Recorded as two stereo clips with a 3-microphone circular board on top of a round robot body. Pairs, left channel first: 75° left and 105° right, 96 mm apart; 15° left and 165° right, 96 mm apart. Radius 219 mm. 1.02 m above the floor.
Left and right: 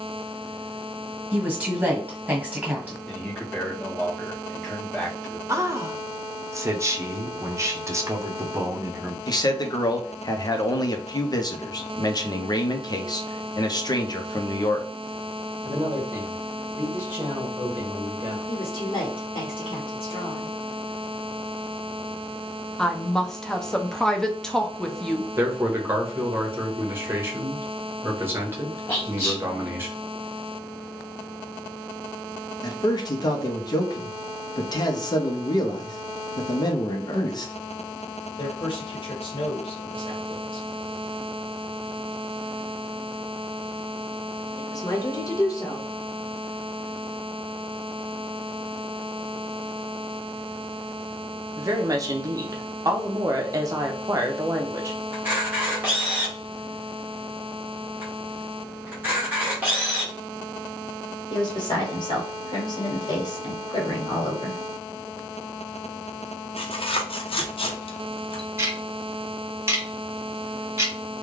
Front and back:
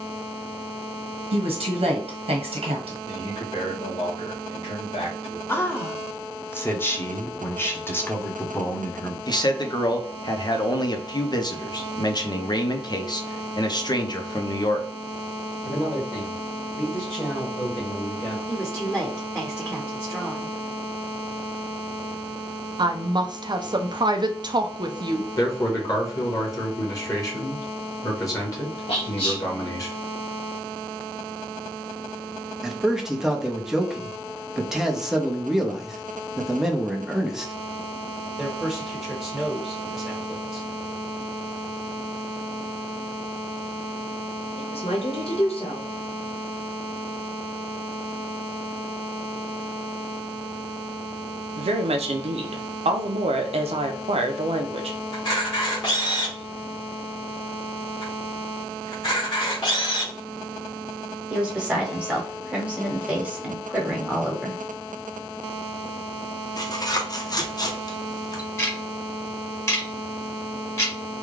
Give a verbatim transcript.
He was too late, thanks to Captain. And he could bear it no longer and turned back to her. Ah, said she when she discovered the bone in her. He said the girl had had only a few visitors, mentioning Raymond Case and a stranger from New York. Another thing, leave this channel open when you go. He was too late, thanks to Captain Strong. I must have some private talk with you. Therefore, the Garfield Arthur administration represented Negro domination. At first, he thought they were joking, but Taz suddenly realized that the men were in earnest. Their persecutors knows this affluence. It was my duty to do so. Very much indeed. All the more as I acquired the language. He was beside himself, crimson in the face and quivering all over.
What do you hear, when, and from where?
1.3 s a woman speaking: straight behind, 1.4 m
3.1 s a man speaking: 10° right, 1.7 m
5.5 s a man speaking: 50° right, 0.9 m
9.3 s a man speaking: 45° left, 0.9 m
15.7 s a man speaking: 35° right, 1.8 m
18.5 s a woman speaking: 110° left, 1.3 m
22.8 s a woman speaking: 160° left, 0.7 m
25.4 s a man speaking: 40° right, 1.4 m
28.9 s whispering: 5° left, 0.9 m
32.6 s a man speaking: 110° left, 1.0 m
38.4 s a man speaking: 110° left, 1.4 m
44.6 s a woman speaking: 25° left, 1.3 m
51.6 s a woman speaking: 160° right, 0.6 m
55.1 s a camera shutter: 35° right, 1.4 m
61.3 s a woman speaking: 115° left, 1.4 m
66.6 s tearing paper: 60° left, 0.9 m
68.6 s ticking: 45° right, 1.5 m